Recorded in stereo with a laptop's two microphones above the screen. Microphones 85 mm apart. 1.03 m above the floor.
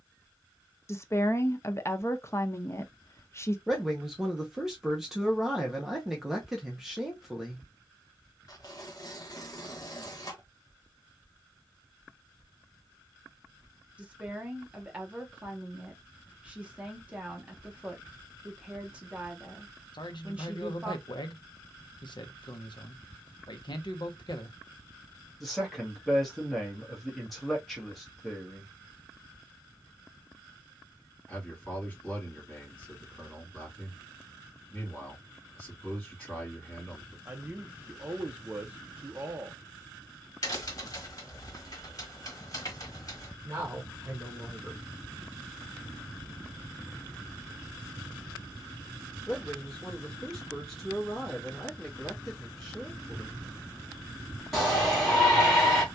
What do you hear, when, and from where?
0.9 s a woman speaking: 35° left (ahead or behind), 0.6 m
3.7 s a man speaking: 5° right (ahead or behind), 0.6 m
8.5 s tearing paper: 45° left (ahead or behind), 0.8 m
14.0 s a woman speaking: 15° right (ahead or behind), 0.8 m
19.9 s a man speaking: 60° left (ahead or behind), 0.6 m
25.4 s a man speaking: centre (ahead or behind), 1.2 m
31.3 s a man speaking: 15° left (ahead or behind), 2.5 m
37.2 s a man speaking: 25° right (ahead or behind), 0.5 m
40.4 s a crack: 45° left (ahead or behind), 1.2 m
43.4 s a man speaking: 30° right (ahead or behind), 1.2 m
49.3 s a man speaking: centre (ahead or behind), 1.2 m
54.5 s a shout: centre (ahead or behind), 1.8 m